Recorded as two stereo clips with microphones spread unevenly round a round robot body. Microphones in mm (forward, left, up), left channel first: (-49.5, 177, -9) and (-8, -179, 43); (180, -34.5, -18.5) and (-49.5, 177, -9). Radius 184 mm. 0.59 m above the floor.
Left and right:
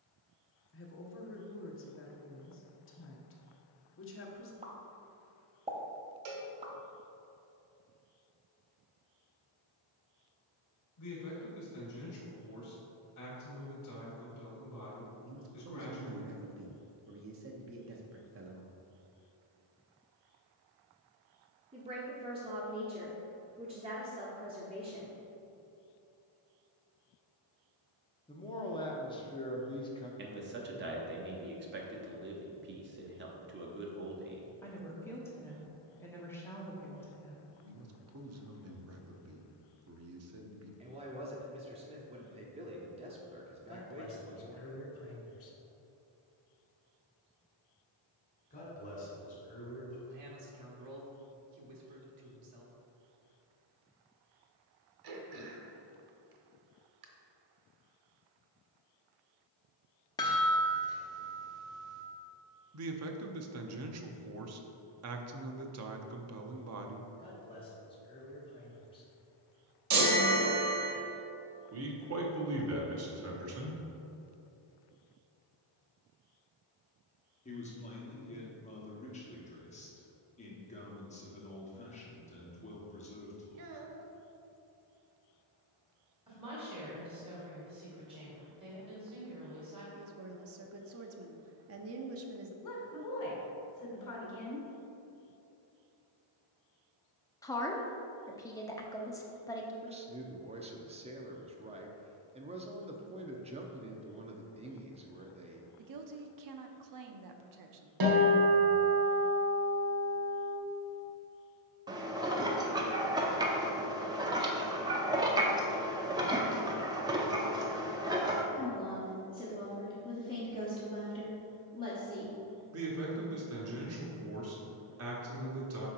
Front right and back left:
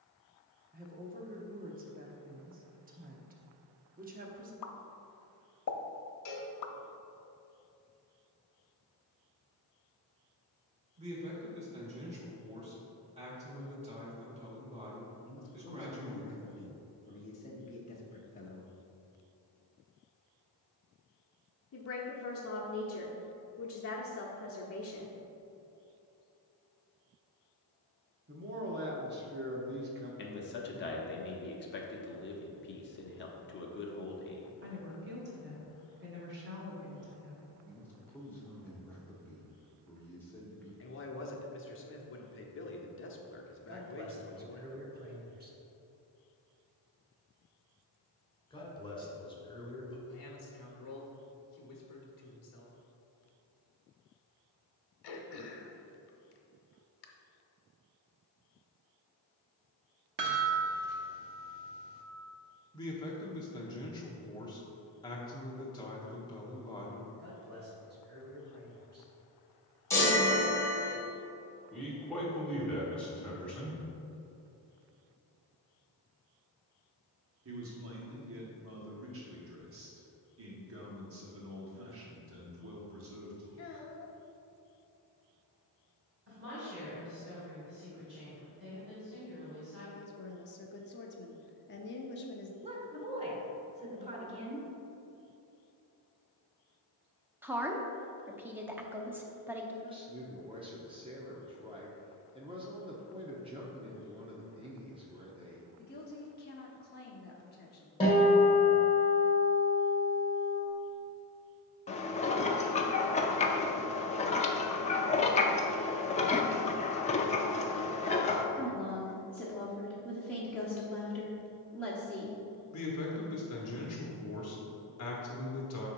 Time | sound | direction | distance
0.7 | a woman speaking | 85° left | 1.0 m
4.6 | a pop | 10° right | 0.8 m
6.2 | a cowbell | 90° right | 1.4 m
11.0 | a man speaking | 70° left | 2 m
15.2 | a man speaking | 70° right | 0.7 m
21.7 | a woman speaking | 5° right | 1.0 m
28.3 | a man speaking | 140° left | 0.9 m
30.2 | a man speaking | 30° right | 1.0 m
34.6 | a woman speaking | 160° left | 1.2 m
37.6 | a man speaking | 120° right | 0.9 m
40.8 | a man speaking | 5° right | 1.0 m
43.7 | a man speaking | 90° left | 1.4 m
48.5 | a man speaking | 30° left | 1.8 m
50.1 | a man speaking | 60° right | 1.3 m
55.0 | throat clearing | 50° right | 1.0 m
60.2 | a chime | 160° left | 0.9 m
62.7 | a man speaking | 110° right | 0.7 m
67.2 | a man speaking | 135° left | 1.1 m
69.9 | a chime | 120° right | 1.3 m
71.7 | a man speaking | 130° right | 1.3 m
77.5 | a man speaking | 145° left | 1.5 m
83.6 | a child speaking | 75° right | 0.8 m
86.3 | a woman speaking | 160° right | 1.8 m
89.9 | a woman speaking | 50° right | 0.7 m
92.6 | a woman speaking | 70° left | 2 m
97.4 | a woman speaking | 60° left | 0.6 m
99.8 | a man speaking | 160° right | 0.7 m
105.8 | a woman speaking | 90° right | 0.7 m
108.0 | a guitar | 115° right | 1.7 m
111.9 | dishes clattering | straight ahead | 0.5 m
118.5 | a woman speaking | 35° left | 1.4 m
122.7 | a man speaking | 35° right | 1.1 m